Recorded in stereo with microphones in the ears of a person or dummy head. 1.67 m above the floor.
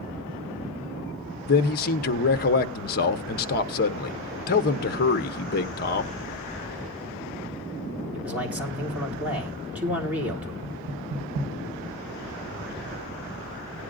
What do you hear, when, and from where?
1.5 s a man speaking: 50° left (ahead or behind), 1.0 m
8.1 s a man speaking: 10° right (ahead or behind), 3.5 m
10.6 s knocking: 35° right (ahead or behind), 4.5 m